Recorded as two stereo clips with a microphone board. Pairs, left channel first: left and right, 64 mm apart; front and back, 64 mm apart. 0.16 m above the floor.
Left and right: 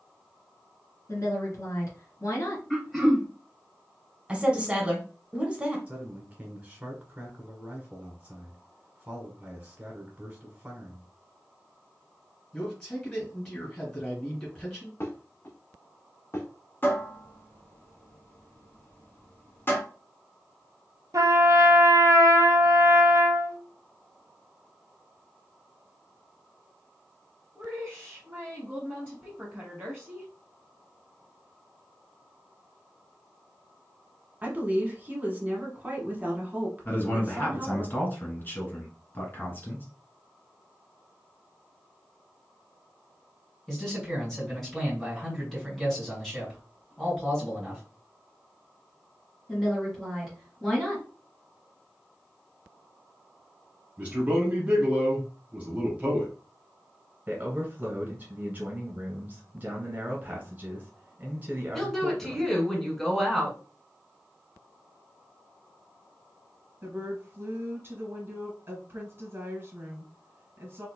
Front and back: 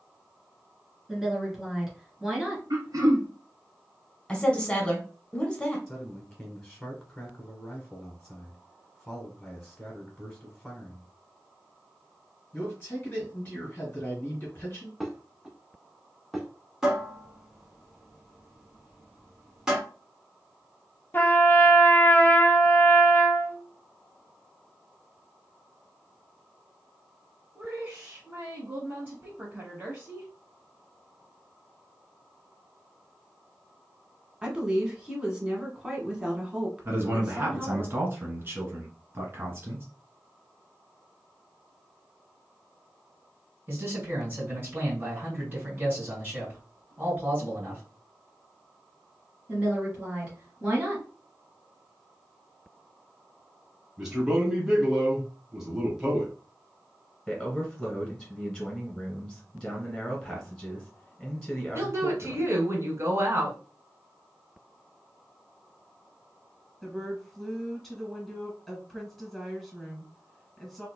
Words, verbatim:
The miller replied, "Why not?" I said to Sadler, "What is that?" Suddenly came the sharp crack of a rifle outside, followed by a scattered burst of firing. "You have taken it into your head that I need a pension?" Where's my gold-mounted paper cutter, Darcy? I believe he was never quite without a hope. That is one of the habits I must alter in the children, thought Constance. His disappearance had been explained by a hundred different guesses on the ship, all plausible enough. The miller replied, "Why not?" Mister Bonamy Bigelow was a little poet. They overflowed into the adjoining rooms, down the narrow passages, and into the outer courtyard. He'll do it to you when you go out. The bird flew to the window of Prince Desire's room and saw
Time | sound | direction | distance
1.1 | a woman speaking | 90° left | 2.0 m
2.7 | throat clearing | straight behind | 1.6 m
4.3 | a woman speaking | 50° right | 1.1 m
5.9 | a man speaking | 70° right | 1.0 m
12.5 | a man speaking | 35° left | 1.9 m
15.0 | dishes clattering | 90° left | 1.0 m
16.8 | a cupboard door | 100° left | 1.7 m
21.1 | a trumpet | 60° right | 0.7 m
27.6 | a woman speaking | 135° right | 1.4 m
34.4 | a woman speaking | 120° right | 1.1 m
36.9 | a man speaking | 135° left | 1.5 m
43.7 | a man speaking | 175° left | 1.9 m
49.5 | a woman speaking | 170° right | 1.4 m
54.0 | a man speaking | 105° right | 1.0 m
57.3 | a man speaking | 80° right | 1.3 m
61.7 | a woman speaking | 170° left | 1.4 m
66.8 | a woman speaking | 90° right | 1.3 m